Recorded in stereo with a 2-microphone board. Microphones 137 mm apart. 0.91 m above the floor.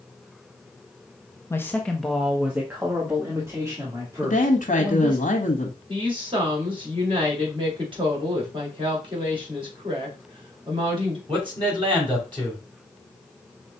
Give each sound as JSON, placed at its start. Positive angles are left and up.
{"t": 1.5, "sound": "a man speaking", "side_deg": 20, "distance_m": 0.6}
{"t": 4.2, "sound": "a woman speaking", "side_deg": 60, "distance_m": 1.1}
{"t": 5.9, "sound": "a woman speaking", "side_deg": -35, "distance_m": 2.0}
{"t": 11.3, "sound": "a man speaking", "side_deg": -35, "distance_m": 3.0}